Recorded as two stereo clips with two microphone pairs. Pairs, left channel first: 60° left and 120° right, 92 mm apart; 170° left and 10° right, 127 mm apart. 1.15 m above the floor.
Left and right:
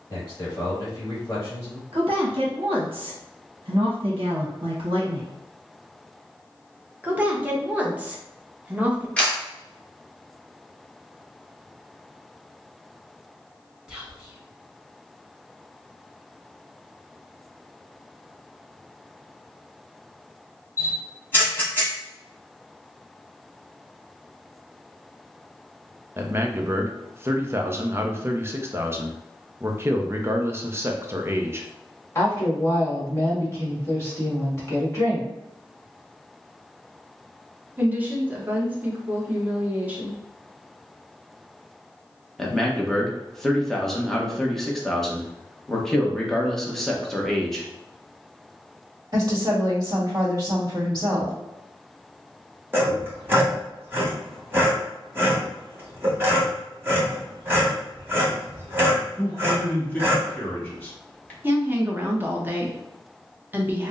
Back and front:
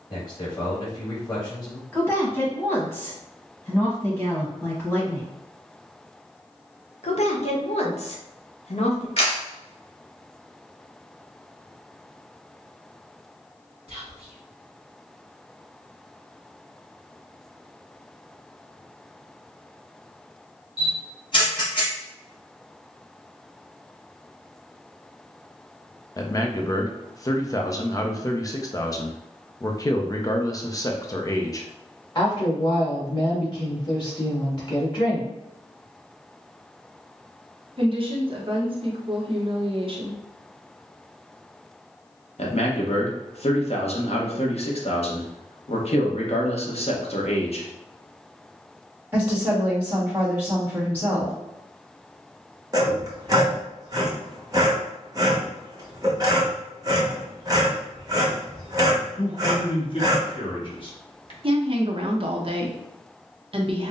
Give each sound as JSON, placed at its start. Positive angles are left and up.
{"t": 0.1, "sound": "a man speaking", "azimuth_deg": 110, "distance_m": 2.0}
{"t": 1.9, "sound": "a woman speaking", "azimuth_deg": -110, "distance_m": 1.1}
{"t": 7.0, "sound": "a woman speaking", "azimuth_deg": 170, "distance_m": 0.9}
{"t": 9.2, "sound": "a camera shutter", "azimuth_deg": 135, "distance_m": 1.4}
{"t": 13.9, "sound": "whispering", "azimuth_deg": -35, "distance_m": 1.3}
{"t": 20.8, "sound": "a camera shutter", "azimuth_deg": 125, "distance_m": 1.9}
{"t": 26.2, "sound": "a man speaking", "azimuth_deg": -160, "distance_m": 0.5}
{"t": 32.1, "sound": "a woman speaking", "azimuth_deg": 120, "distance_m": 1.7}
{"t": 37.8, "sound": "a woman speaking", "azimuth_deg": -50, "distance_m": 0.9}
{"t": 42.4, "sound": "a man speaking", "azimuth_deg": 145, "distance_m": 1.0}
{"t": 49.1, "sound": "a woman speaking", "azimuth_deg": -85, "distance_m": 1.3}
{"t": 52.7, "sound": "sawing", "azimuth_deg": -60, "distance_m": 1.1}
{"t": 59.2, "sound": "a man speaking", "azimuth_deg": 130, "distance_m": 1.3}
{"t": 61.4, "sound": "a woman speaking", "azimuth_deg": -55, "distance_m": 0.8}